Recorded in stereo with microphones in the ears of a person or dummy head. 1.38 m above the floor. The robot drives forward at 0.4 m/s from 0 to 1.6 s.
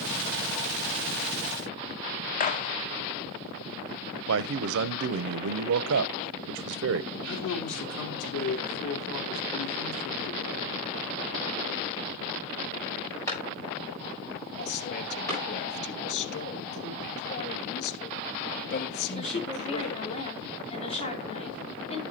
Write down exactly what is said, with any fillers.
Why, he was undoing you when you woke up, which was very good. I thought Mister coming today at four o'clock was pretty A slanting cleft in the storm could be quite useful, but it seems so she could be a lamp and a sharp knife.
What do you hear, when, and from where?
2.4 s a gunshot: 40° left (ahead or behind), 0.6 m
4.3 s a man speaking: 70° right (ahead or behind), 0.6 m
7.1 s a man speaking: 75° left (ahead or behind), 3 m
13.3 s a clap: 10° left (ahead or behind), 7 m
14.6 s a man speaking: 55° left (ahead or behind), 2 m
19.1 s a woman speaking: 30° left (ahead or behind), 3.5 m